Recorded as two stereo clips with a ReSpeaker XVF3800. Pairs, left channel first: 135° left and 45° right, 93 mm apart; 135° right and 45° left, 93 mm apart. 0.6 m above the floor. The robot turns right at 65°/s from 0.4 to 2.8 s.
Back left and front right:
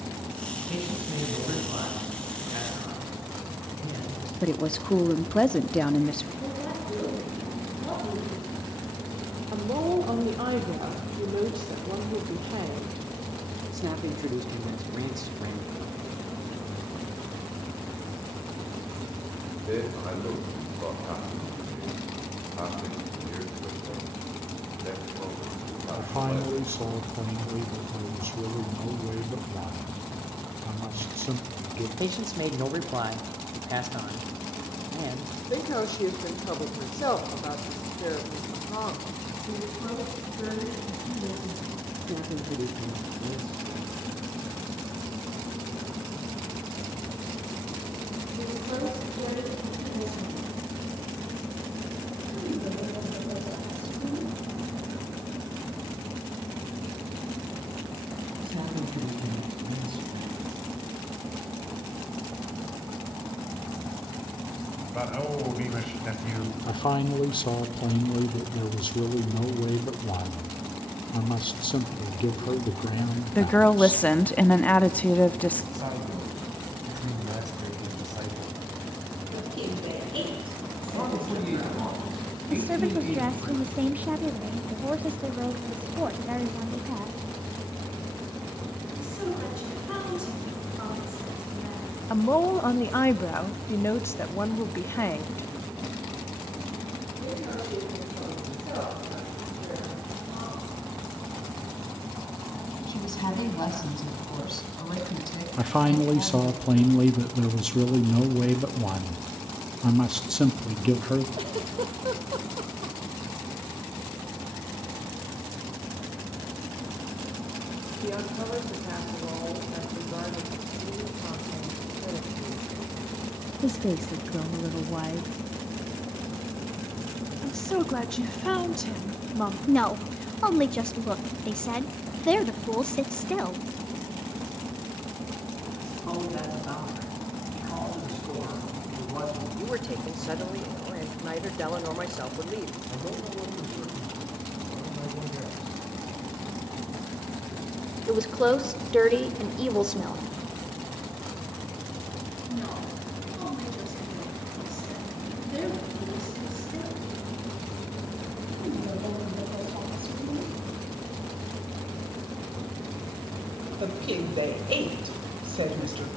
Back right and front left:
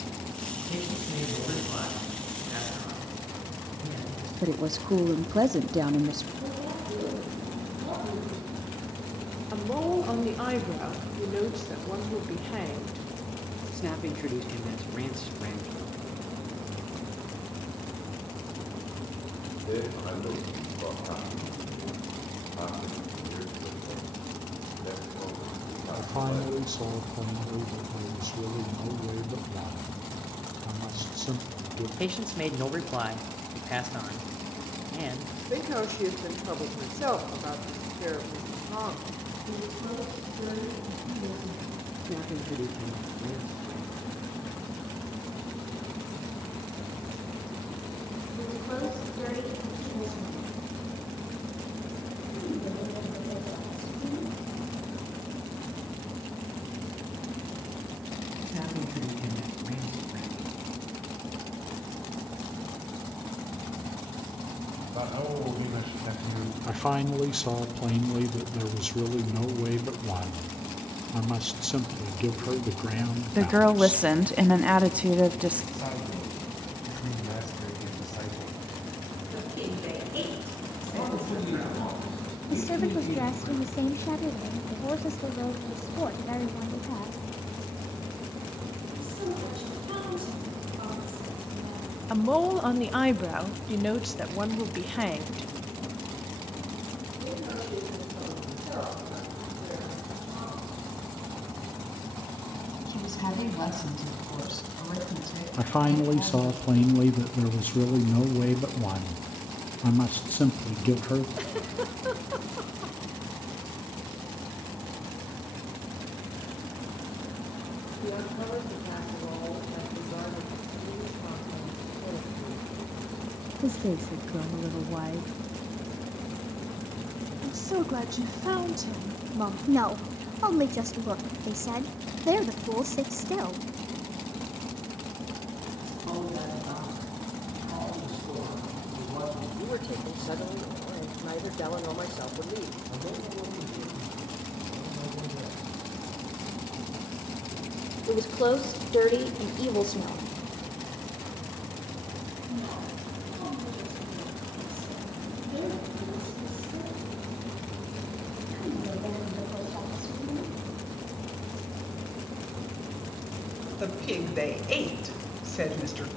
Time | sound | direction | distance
0.7 | a man speaking | 135° right | 8.5 m
4.4 | a woman speaking | 60° left | 0.8 m
6.4 | a woman speaking | 45° left | 9.5 m
9.5 | a woman speaking | 45° right | 1.8 m
13.7 | a man speaking | 60° right | 1.6 m
19.7 | a man speaking | 115° right | 3 m
25.9 | a man speaking | 15° left | 1.6 m
32.0 | a man speaking | 30° right | 1.3 m
35.5 | a woman speaking | 100° left | 1.7 m
39.5 | a woman speaking | 45° left | 6 m
42.0 | a man speaking | 20° right | 1.6 m
48.4 | a woman speaking | 60° right | 7 m
52.3 | a woman speaking | 110° right | 9 m
58.4 | a man speaking | 25° right | 3 m
64.8 | a man speaking | 45° left | 4 m
66.7 | a man speaking | 130° left | 1.1 m
73.3 | a woman speaking | 95° left | 0.7 m
75.7 | a man speaking | 90° right | 4 m
79.3 | a woman speaking | 20° right | 9.5 m
80.9 | a man speaking | 130° right | 6.5 m
82.5 | a woman speaking | 105° right | 1.0 m
88.9 | a woman speaking | 35° left | 8.5 m
92.1 | a woman speaking | 130° left | 0.8 m
97.2 | a woman speaking | 5° left | 9 m
102.9 | a woman speaking | straight behind | 4.5 m
105.6 | a man speaking | 115° right | 0.9 m
111.4 | a giggle | 35° right | 1.3 m
118.0 | a woman speaking | 120° right | 2.5 m
123.6 | a woman speaking | 45° left | 0.7 m
127.4 | a woman speaking | 55° left | 0.7 m
129.7 | a woman speaking | 65° left | 0.6 m
135.8 | a man speaking | 50° left | 7 m
139.6 | a man speaking | 130° right | 1.6 m
142.9 | a man speaking | 50° left | 3.5 m
148.1 | a woman speaking | 125° right | 1.6 m
152.5 | a woman speaking | 45° left | 9 m
158.5 | a woman speaking | 35° right | 4.5 m
163.8 | a woman speaking | 45° right | 3.5 m